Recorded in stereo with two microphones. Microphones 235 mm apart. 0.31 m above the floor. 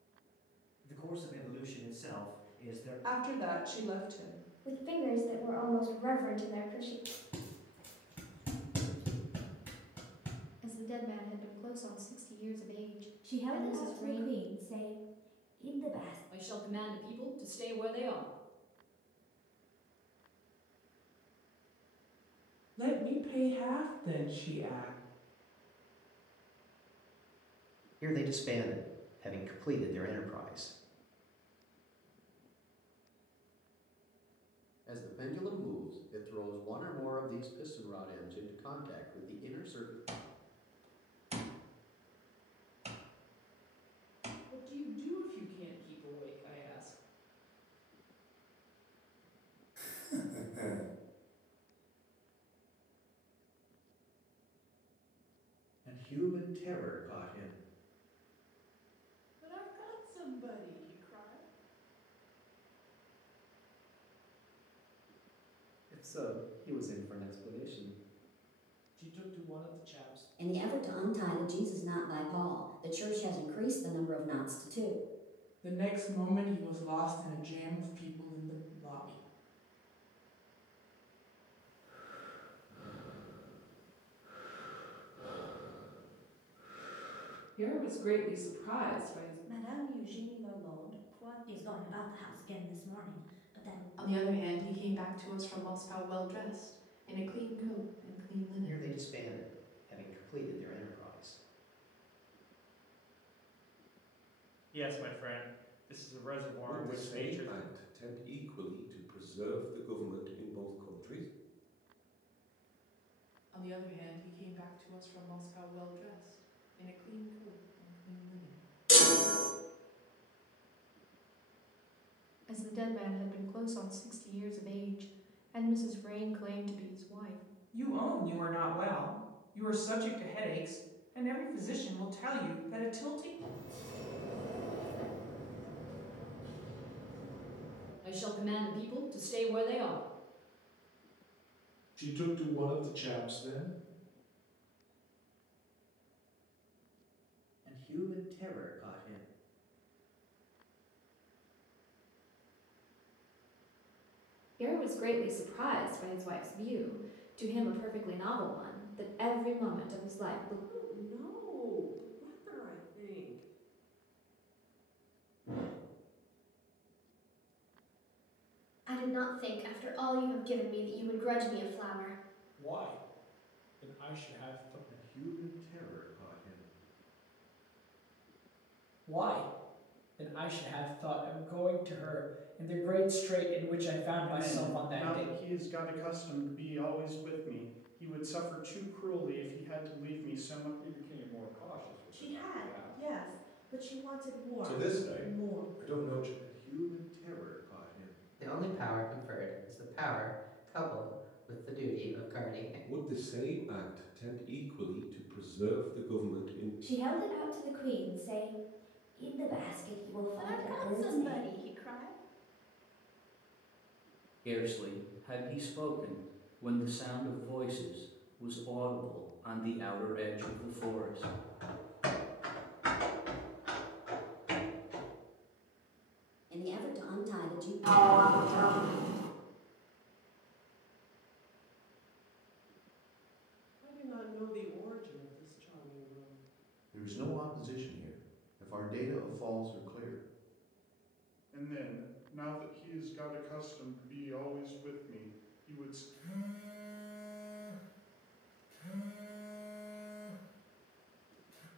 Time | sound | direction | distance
0.8 | a man speaking | 45° left (ahead or behind) | 1.2 m
3.0 | a woman speaking | 20° right (ahead or behind) | 0.9 m
4.7 | a woman speaking | 20° left (ahead or behind) | 1.3 m
7.0 | tape being pulled | 10° left (ahead or behind) | 1.5 m
10.6 | a woman speaking | 35° left (ahead or behind) | 1.1 m
13.2 | a woman speaking | centre (ahead or behind) | 2 m
16.3 | a woman speaking | 10° right (ahead or behind) | 1.1 m
22.8 | a woman speaking | 20° right (ahead or behind) | 1.1 m
28.0 | a man speaking | 5° right (ahead or behind) | 0.9 m
34.9 | a man speaking | 20° left (ahead or behind) | 0.9 m
40.1 | an alarm clock | 25° right (ahead or behind) | 0.6 m
44.5 | a woman speaking | 25° left (ahead or behind) | 1.0 m
49.8 | laughter | 50° left (ahead or behind) | 1.5 m
55.9 | a man speaking | 35° left (ahead or behind) | 1.3 m
59.4 | a woman speaking | 15° right (ahead or behind) | 0.9 m
65.9 | a man speaking | 10° right (ahead or behind) | 1.0 m
69.0 | a man speaking | centre (ahead or behind) | 1.4 m
70.4 | a woman speaking | 40° right (ahead or behind) | 1.2 m
75.6 | a woman speaking | 30° left (ahead or behind) | 1.6 m
81.6 | breathing | 40° left (ahead or behind) | 1.8 m
87.6 | a woman speaking | 50° left (ahead or behind) | 1.5 m
89.5 | a woman speaking | 5° right (ahead or behind) | 0.9 m
91.5 | a woman speaking | 55° left (ahead or behind) | 1.9 m
94.0 | a woman speaking | 15° left (ahead or behind) | 2 m
98.7 | a man speaking | 35° left (ahead or behind) | 1.4 m
104.7 | a man speaking | 10° left (ahead or behind) | 0.9 m
106.7 | a man speaking | 15° right (ahead or behind) | 0.9 m
113.5 | a woman speaking | 50° left (ahead or behind) | 1.9 m
118.9 | a chime | 60° left (ahead or behind) | 0.6 m
122.5 | a woman speaking | 5° left (ahead or behind) | 0.9 m
127.7 | a woman speaking | 40° left (ahead or behind) | 1.5 m
133.4 | a sliding door | 20° left (ahead or behind) | 2 m
138.0 | a woman speaking | 5° right (ahead or behind) | 1.4 m
142.0 | a man speaking | 55° left (ahead or behind) | 1.9 m
147.7 | a man speaking | 25° right (ahead or behind) | 1.2 m
154.6 | a woman speaking | 5° right (ahead or behind) | 1.0 m
160.7 | a woman speaking | 20° right (ahead or behind) | 0.8 m
165.5 | a thud | 65° left (ahead or behind) | 1.5 m
168.9 | a woman speaking | 25° left (ahead or behind) | 1.6 m
172.6 | a man speaking | 30° left (ahead or behind) | 1.1 m
174.9 | a man speaking | 30° left (ahead or behind) | 1.8 m
179.1 | a man speaking | 10° right (ahead or behind) | 1.4 m
184.2 | a man speaking | 10° left (ahead or behind) | 1.3 m
190.8 | a man speaking | 15° right (ahead or behind) | 1.2 m
192.1 | a woman speaking | 25° right (ahead or behind) | 1.6 m
194.6 | a man speaking | 30° left (ahead or behind) | 1.6 m
196.4 | a man speaking | 20° right (ahead or behind) | 1.1 m
198.4 | a man speaking | 25° left (ahead or behind) | 2 m
202.9 | a man speaking | 25° right (ahead or behind) | 1.7 m
206.8 | a woman speaking | 10° left (ahead or behind) | 2 m
210.4 | a woman speaking | centre (ahead or behind) | 0.9 m
214.4 | a man speaking | 5° left (ahead or behind) | 0.9 m
220.4 | running footsteps | 50° left (ahead or behind) | 1.2 m
226.5 | a woman speaking | 15° right (ahead or behind) | 1.2 m
227.8 | a sliding door | 80° right | 0.6 m
233.8 | a woman speaking | 35° left (ahead or behind) | 1.0 m
236.9 | a man speaking | 20° right (ahead or behind) | 0.9 m
241.5 | a man speaking | 5° left (ahead or behind) | 1.6 m
246.1 | a phone buzzing | 40° left (ahead or behind) | 1.2 m